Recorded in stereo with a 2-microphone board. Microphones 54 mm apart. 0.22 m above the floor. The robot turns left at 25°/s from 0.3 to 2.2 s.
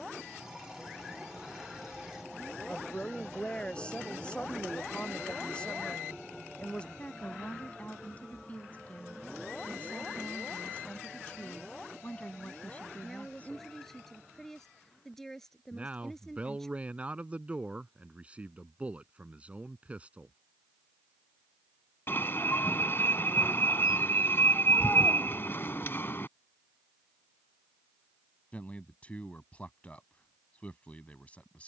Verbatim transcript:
A brilliant glare settled suddenly upon the dying submarine, and was... Becca wandered out into the fields again, and sat down under the tree, wondering what he should do. Now we will introduce you to the prettiest, the dearest, the most now, innocent... Now, Bell ran out of the door and received a bullet from his own pistol. Gently, the two were plucked up. Swiftly, they were set beside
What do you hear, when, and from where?
2.7 s a woman speaking: 20° left (ahead or behind)
7.0 s a woman speaking: 30° left (ahead or behind)
13.0 s a woman speaking: 5° left (ahead or behind)
15.7 s a man speaking: 25° right (ahead or behind)
22.1 s an alarm: 45° left (ahead or behind)
28.5 s a man speaking: 25° left (ahead or behind)